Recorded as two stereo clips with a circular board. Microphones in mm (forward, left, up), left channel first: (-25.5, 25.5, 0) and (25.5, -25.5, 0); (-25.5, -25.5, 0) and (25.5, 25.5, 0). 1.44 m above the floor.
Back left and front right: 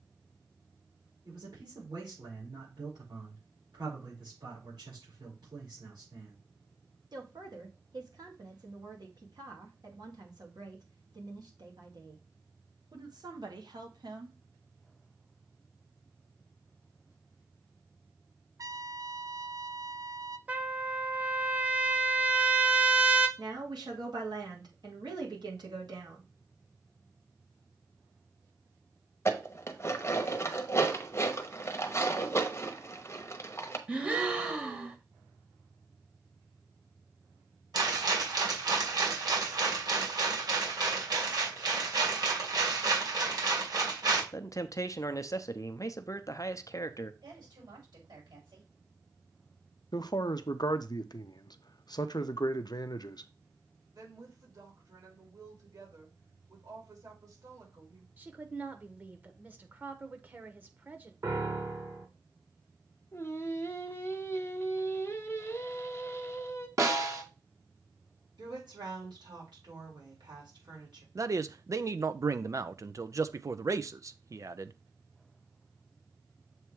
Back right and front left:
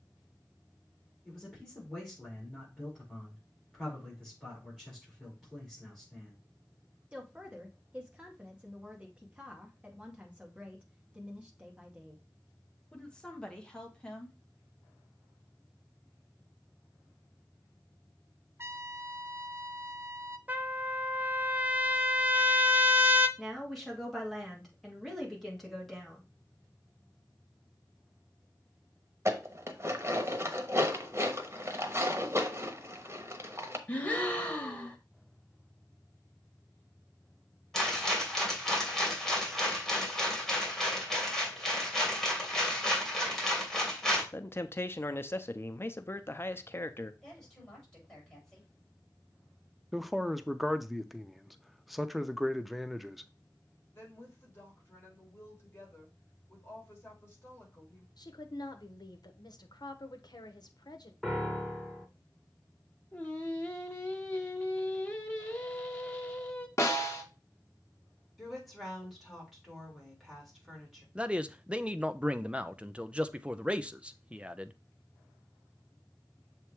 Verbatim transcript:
It was a piece of wasteland not built upon, probably the spot where Chesterfield Place now stands. Still further, his confidence in the worthy Picard, at one time so great, diminished day by day. Wouldn't somebody help him? Now we shall go by land, and really begin to go down. Sudden temptation or necessity may subvert the highest character. That is too much, declared Patsy. So far as regards the Athenians, such are the great advantages. Then with the doctrine and the will together, with office apostolical, we... She could not believe that Mister Cropper would carry his prejudice. Through its round-topped doorway past furniture. That is, they need not bring them out until just before the races, he added.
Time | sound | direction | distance
1.2 | a man speaking | 55° right | 4.5 m
7.1 | a woman speaking | 30° right | 2 m
12.9 | a woman speaking | 55° right | 1.4 m
18.6 | a trumpet | 10° right | 0.5 m
20.5 | a trumpet | straight ahead | 0.6 m
23.4 | a woman speaking | 45° right | 2.5 m
29.2 | dishes clattering | 90° left | 1.0 m
33.9 | a gasp | 95° right | 1.3 m
37.7 | a rattle | 50° right | 2.5 m
44.3 | a man speaking | 170° left | 0.6 m
47.2 | a woman speaking | 55° right | 5.5 m
49.9 | a man speaking | 135° left | 0.6 m
54.0 | a woman speaking | 75° right | 3 m
58.2 | a woman speaking | 110° right | 1.1 m
61.2 | a piano | 45° right | 1.4 m
63.1 | singing | 175° left | 1.2 m
66.8 | a snare drum | 85° right | 1.4 m
68.4 | a woman speaking | 45° right | 3.5 m
71.2 | a man speaking | 25° right | 0.5 m